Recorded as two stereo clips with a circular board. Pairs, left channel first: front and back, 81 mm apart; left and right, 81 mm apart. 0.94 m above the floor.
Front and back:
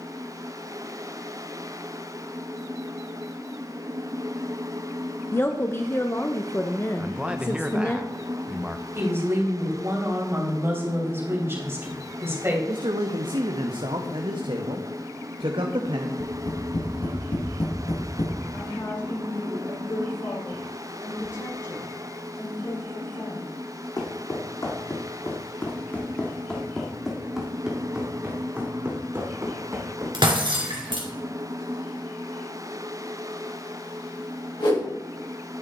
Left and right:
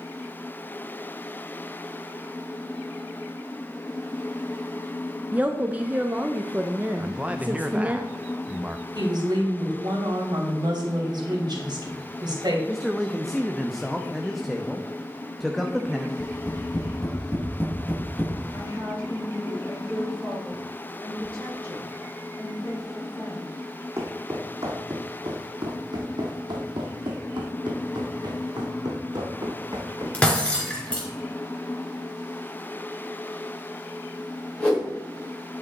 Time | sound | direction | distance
5.3 | a woman speaking | 35° right | 0.6 m
7.0 | a man speaking | 130° right | 0.5 m
8.9 | a woman speaking | 120° right | 2.5 m
12.7 | a man speaking | straight behind | 0.8 m
16.2 | tapping | straight ahead | 4.5 m
18.5 | a woman speaking | 20° left | 4.5 m
24.0 | footsteps | 40° right | 2.5 m
30.1 | breaking glass | 165° left | 3 m
34.6 | a whoosh | 15° left | 4.5 m